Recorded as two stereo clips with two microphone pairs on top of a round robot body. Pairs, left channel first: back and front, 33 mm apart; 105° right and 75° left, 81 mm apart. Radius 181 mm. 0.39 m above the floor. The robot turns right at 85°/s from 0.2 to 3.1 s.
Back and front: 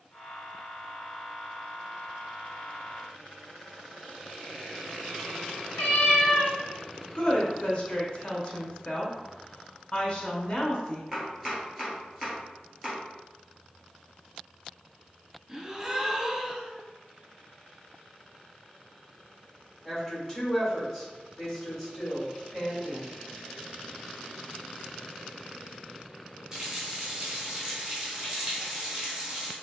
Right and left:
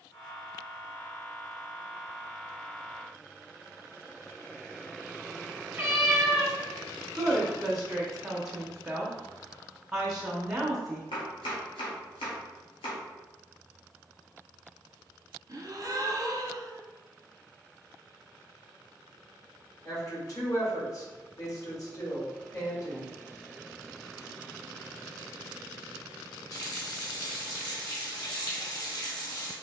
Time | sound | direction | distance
5.7 | a cat meowing | 155° left | 0.9 m
7.2 | a woman speaking | 160° left | 1.0 m
11.1 | chopping | 95° right | 1.7 m
15.5 | a gasp | 55° left | 1.3 m
19.9 | a woman speaking | 90° right | 2.0 m
26.5 | a running tap | 70° right | 1.4 m